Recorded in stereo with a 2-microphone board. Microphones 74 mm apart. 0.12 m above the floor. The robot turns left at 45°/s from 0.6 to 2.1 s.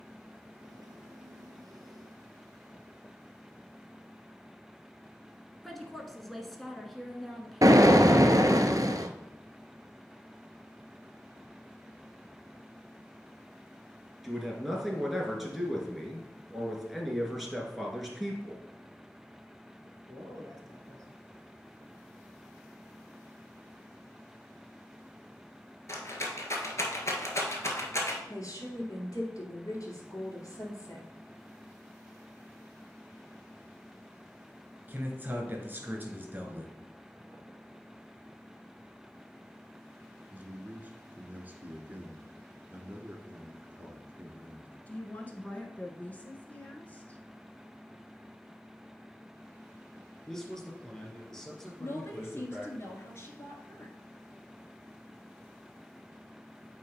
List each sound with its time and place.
5.6 s a woman speaking: centre (ahead or behind), 1.1 m
7.6 s an explosion: 55° right (ahead or behind), 0.7 m
14.2 s a man speaking: centre (ahead or behind), 1.8 m
19.8 s a man speaking: 50° right (ahead or behind), 2.5 m
25.9 s a rattle: 40° left (ahead or behind), 1.4 m
28.3 s a woman speaking: 50° left (ahead or behind), 2.5 m
34.9 s a man speaking: 25° right (ahead or behind), 1.5 m
40.3 s a man speaking: 25° right (ahead or behind), 1.1 m
44.9 s a woman speaking: 20° left (ahead or behind), 1.1 m
50.3 s a man speaking: 10° left (ahead or behind), 2.5 m
51.8 s a woman speaking: 35° left (ahead or behind), 1.4 m